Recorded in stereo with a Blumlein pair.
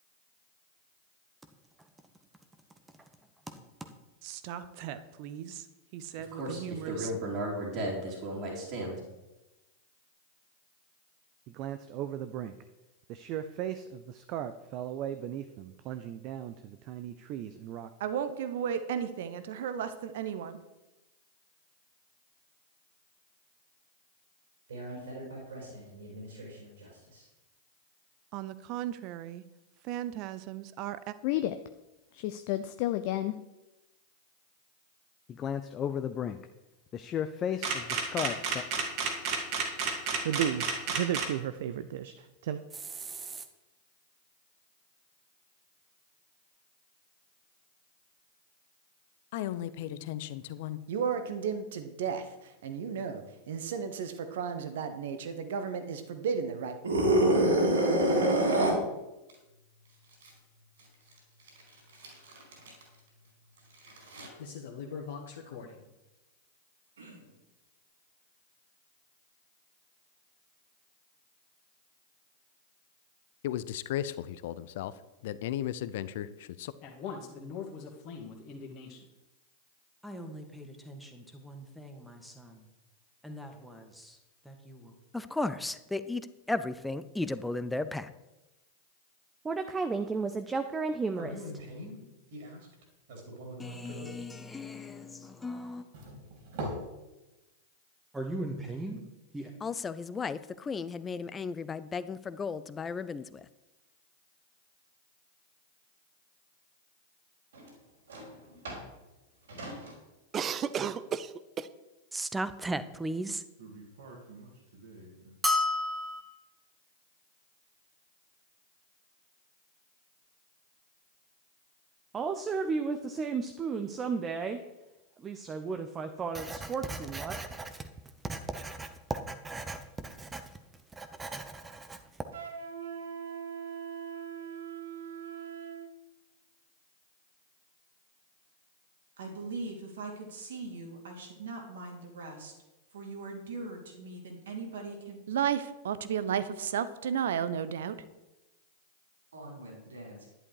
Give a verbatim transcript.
Stop that, please, he said. Of course, if the real Bernard were dead, this will might stand. He glanced over the brink. The sheer face of the scarp fell away beneath them, plunging down to the tiny trees and rocks. I won't give away anything, and to her less than anyone. They are unfettered by precedent in the administration of justice. On the contrary, phantasms are... Read it. She stood still again. He glanced over the brink. The sheer face of the scarp fell... Would be hitherto her favorite dish. Tim... I only paid attention to one. You are condemned to death, and you know, in sentences for crimes of that nature, the government is forbidden the right... This is a LibriVox recording. It was disgraceful, he told himself, that any misadventure should so... At once, the North was aflame with indignation. I only paid attention to one thing, my son, and that was that you were... Of course, they eat everything eatable in their pack. Mordecai Lincoln was a joker and humorist. Are you in pain? He asked, as the woman... He is alone. Are you in pain? He... Also, his wife, the Queen, had made him angry by begging for gold to buy ribbons with. Stop that, please. It would be far too much today. I'll serve you with the same spoon someday. At least I would if I thought it sportsmanlike. I believe if I could see you, I should not mind the rest, for you are dearer to me than anybody can... Life ought to be a life of self-denial, no doubt. On went Dennis.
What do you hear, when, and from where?
1.4 s typing on a keyboard: 10° right, 1.2 m
4.2 s a woman speaking: 45° right, 1.0 m
6.2 s a man speaking: 45° right, 3 m
11.5 s a man speaking: 40° right, 0.6 m
18.0 s a woman speaking: 55° right, 0.9 m
24.7 s a man speaking: 65° right, 4.5 m
28.3 s a woman speaking: 40° right, 0.7 m
31.2 s a woman speaking: 45° left, 0.6 m
35.3 s a man speaking: 25° left, 0.6 m
37.6 s a camera shutter: 45° right, 2.5 m
40.2 s a man speaking: 55° right, 0.5 m
42.7 s a hiss: 20° right, 1.1 m
49.3 s a woman speaking: 50° left, 0.8 m
50.9 s a man speaking: 55° right, 1.4 m
56.8 s a scream: 65° right, 3.5 m
59.3 s crumpling: 60° right, 4.5 m
64.4 s a man speaking: 55° left, 1.5 m
67.0 s throat clearing: 70° right, 4 m
73.4 s a man speaking: 55° left, 0.6 m
76.8 s a man speaking: 30° left, 2 m
80.0 s a woman speaking: straight ahead, 2 m
85.1 s a man speaking: 5° left, 0.7 m
89.5 s a woman speaking: 15° right, 0.7 m
91.2 s a man speaking: 55° right, 4 m
93.6 s a guitar: 10° left, 1.0 m
95.9 s a doorbell: 50° right, 3.5 m
98.1 s a man speaking: 10° right, 1.7 m
99.6 s a woman speaking: 15° left, 0.6 m
107.5 s a drawer: 65° right, 4 m
110.3 s a cough: 25° right, 0.7 m
112.1 s a woman speaking: 10° right, 0.8 m
113.6 s a man speaking: 65° right, 3 m
115.4 s a bell: 5° right, 1.4 m
122.1 s a woman speaking: 25° right, 0.9 m
126.3 s writing: 15° right, 1.0 m
132.3 s a flute: 65° right, 1.2 m
139.2 s a woman speaking: 65° right, 3 m
145.3 s a woman speaking: 60° right, 0.8 m
149.3 s a woman speaking: 70° right, 5.5 m